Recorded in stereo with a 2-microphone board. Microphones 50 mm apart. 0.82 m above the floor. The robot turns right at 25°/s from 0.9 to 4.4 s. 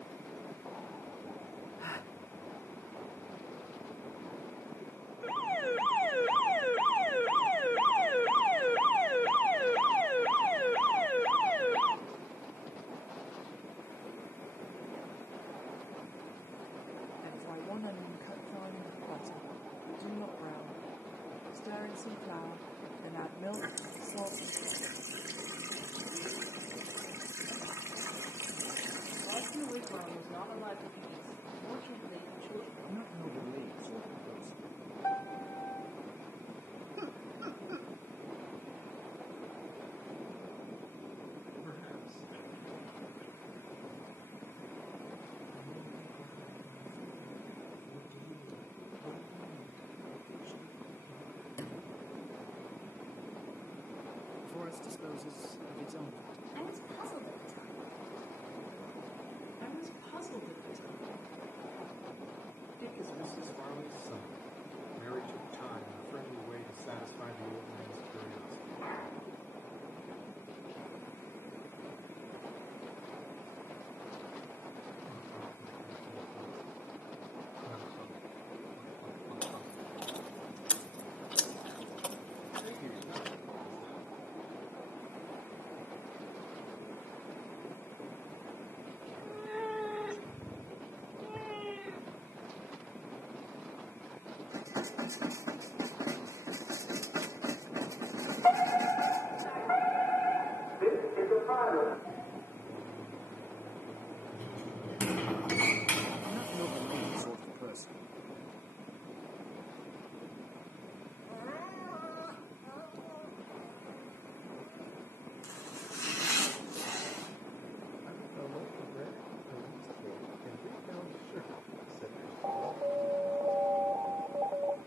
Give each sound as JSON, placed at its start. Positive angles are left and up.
{"t": 1.8, "sound": "a gasp", "side_deg": 65, "distance_m": 0.5}
{"t": 5.2, "sound": "an alarm", "side_deg": 35, "distance_m": 0.6}
{"t": 17.2, "sound": "a woman speaking", "side_deg": 65, "distance_m": 0.9}
{"t": 23.5, "sound": "a running tap", "side_deg": -65, "distance_m": 1.3}
{"t": 29.2, "sound": "a woman speaking", "side_deg": 55, "distance_m": 4.5}
{"t": 32.8, "sound": "a man speaking", "side_deg": -40, "distance_m": 0.9}
{"t": 35.0, "sound": "a piano", "side_deg": 60, "distance_m": 0.6}
{"t": 37.0, "sound": "laughter", "side_deg": -75, "distance_m": 1.5}
{"t": 41.6, "sound": "a man speaking", "side_deg": 85, "distance_m": 9.5}
{"t": 45.5, "sound": "a woman speaking", "side_deg": 65, "distance_m": 3.0}
{"t": 51.6, "sound": "a sliding door", "side_deg": 65, "distance_m": 2.5}
{"t": 54.4, "sound": "a man speaking", "side_deg": -5, "distance_m": 1.0}
{"t": 56.5, "sound": "a woman speaking", "side_deg": 80, "distance_m": 6.5}
{"t": 59.6, "sound": "a woman speaking", "side_deg": 85, "distance_m": 7.0}
{"t": 62.8, "sound": "a man speaking", "side_deg": 40, "distance_m": 2.5}
{"t": 68.8, "sound": "a clunk", "side_deg": 70, "distance_m": 3.5}
{"t": 75.1, "sound": "laughter", "side_deg": 65, "distance_m": 5.0}
{"t": 79.4, "sound": "chewing", "side_deg": 20, "distance_m": 0.6}
{"t": 82.6, "sound": "a man speaking", "side_deg": 70, "distance_m": 3.0}
{"t": 89.0, "sound": "a cat meowing", "side_deg": -20, "distance_m": 1.1}
{"t": 94.5, "sound": "dishes clattering", "side_deg": -90, "distance_m": 0.5}
{"t": 98.4, "sound": "a fire alarm", "side_deg": 55, "distance_m": 3.0}
{"t": 102.0, "sound": "a sliding door", "side_deg": 35, "distance_m": 4.5}
{"t": 106.2, "sound": "a man speaking", "side_deg": -60, "distance_m": 0.9}
{"t": 111.3, "sound": "crying", "side_deg": 55, "distance_m": 1.8}
{"t": 115.4, "sound": "chopping", "side_deg": 80, "distance_m": 6.0}
{"t": 118.0, "sound": "a man speaking", "side_deg": 55, "distance_m": 2.5}
{"t": 122.4, "sound": "an alarm", "side_deg": -55, "distance_m": 0.7}